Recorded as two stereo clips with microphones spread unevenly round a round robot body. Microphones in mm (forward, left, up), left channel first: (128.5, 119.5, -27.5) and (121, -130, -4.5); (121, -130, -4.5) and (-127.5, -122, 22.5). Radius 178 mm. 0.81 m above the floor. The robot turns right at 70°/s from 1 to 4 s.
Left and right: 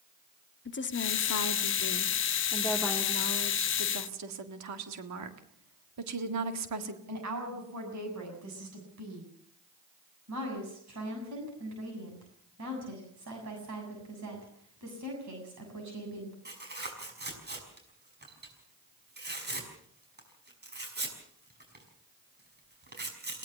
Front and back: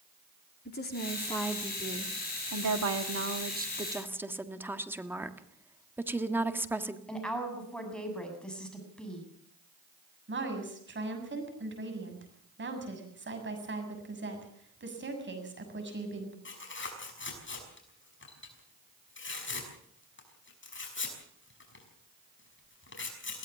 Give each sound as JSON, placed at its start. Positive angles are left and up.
{"t": 0.7, "sound": "a woman speaking", "azimuth_deg": 50, "distance_m": 1.9}
{"t": 7.1, "sound": "a woman speaking", "azimuth_deg": -90, "distance_m": 7.5}
{"t": 10.3, "sound": "a woman speaking", "azimuth_deg": -140, "distance_m": 7.0}
{"t": 16.4, "sound": "tearing paper", "azimuth_deg": -45, "distance_m": 5.5}